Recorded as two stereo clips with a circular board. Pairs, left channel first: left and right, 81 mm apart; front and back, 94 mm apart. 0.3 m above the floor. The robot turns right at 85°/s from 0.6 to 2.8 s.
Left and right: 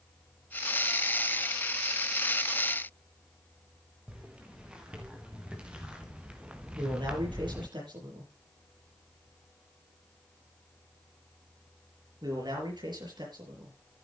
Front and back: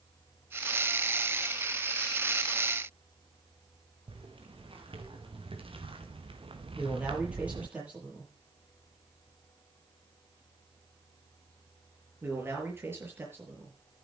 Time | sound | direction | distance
4.1 | footsteps | 165° right | 5 m
6.8 | a man speaking | 105° right | 8 m
12.2 | a man speaking | 115° right | 6 m